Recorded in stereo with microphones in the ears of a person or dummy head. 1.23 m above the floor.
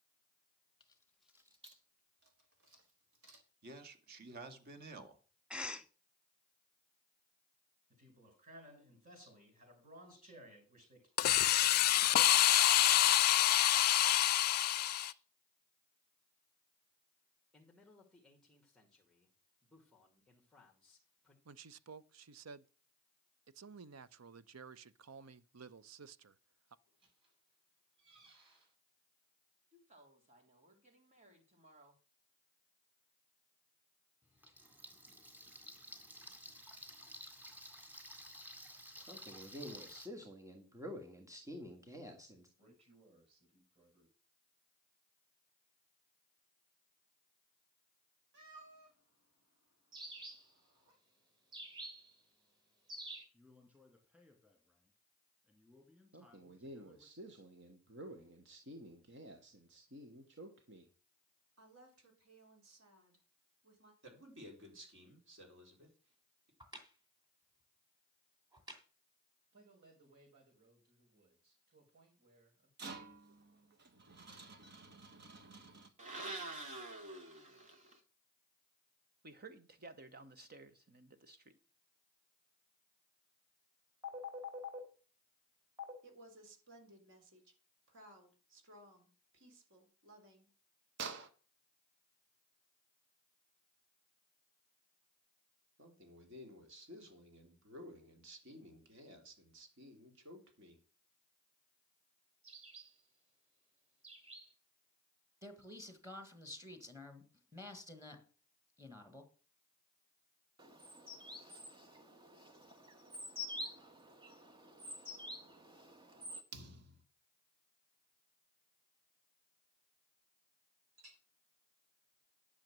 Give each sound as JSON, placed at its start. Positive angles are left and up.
{"t": 0.8, "sound": "keys jangling", "side_deg": 30, "distance_m": 1.5}
{"t": 3.6, "sound": "a man speaking", "side_deg": -55, "distance_m": 1.9}
{"t": 5.5, "sound": "a cough", "side_deg": 0, "distance_m": 0.8}
{"t": 7.9, "sound": "a man speaking", "side_deg": -45, "distance_m": 6.0}
{"t": 11.2, "sound": "a hiss", "side_deg": 55, "distance_m": 0.5}
{"t": 17.5, "sound": "a man speaking", "side_deg": 5, "distance_m": 1.9}
{"t": 21.4, "sound": "a man speaking", "side_deg": -80, "distance_m": 0.6}
{"t": 26.9, "sound": "a squeak", "side_deg": -30, "distance_m": 7.0}
{"t": 29.7, "sound": "a woman speaking", "side_deg": -35, "distance_m": 3.0}
{"t": 34.2, "sound": "a running tap", "side_deg": -10, "distance_m": 1.8}
{"t": 39.1, "sound": "a man speaking", "side_deg": -15, "distance_m": 1.5}
{"t": 42.6, "sound": "a man speaking", "side_deg": -35, "distance_m": 7.0}
{"t": 48.3, "sound": "a cat meowing", "side_deg": -60, "distance_m": 4.5}
{"t": 49.9, "sound": "a bird", "side_deg": -25, "distance_m": 4.5}
{"t": 53.3, "sound": "a man speaking", "side_deg": -10, "distance_m": 2.0}
{"t": 56.1, "sound": "a man speaking", "side_deg": -55, "distance_m": 1.0}
{"t": 61.6, "sound": "a woman speaking", "side_deg": -80, "distance_m": 4.5}
{"t": 64.0, "sound": "a man speaking", "side_deg": -65, "distance_m": 4.5}
{"t": 66.6, "sound": "a crack", "side_deg": -25, "distance_m": 1.7}
{"t": 69.5, "sound": "a man speaking", "side_deg": -55, "distance_m": 5.0}
{"t": 72.8, "sound": "a rattle", "side_deg": -50, "distance_m": 1.3}
{"t": 76.0, "sound": "a blender", "side_deg": -40, "distance_m": 1.3}
{"t": 79.2, "sound": "a man speaking", "side_deg": -45, "distance_m": 0.9}
{"t": 84.0, "sound": "a phone ringing", "side_deg": -15, "distance_m": 3.0}
{"t": 86.0, "sound": "a woman speaking", "side_deg": -70, "distance_m": 3.5}
{"t": 91.0, "sound": "an explosion", "side_deg": -65, "distance_m": 1.1}
{"t": 95.8, "sound": "a man speaking", "side_deg": -65, "distance_m": 3.0}
{"t": 102.4, "sound": "a bird", "side_deg": -35, "distance_m": 2.5}
{"t": 105.4, "sound": "a man speaking", "side_deg": -15, "distance_m": 1.6}
{"t": 110.6, "sound": "a bird", "side_deg": -20, "distance_m": 1.1}
{"t": 116.5, "sound": "a thud", "side_deg": -60, "distance_m": 1.4}
{"t": 121.0, "sound": "a clink", "side_deg": -90, "distance_m": 6.0}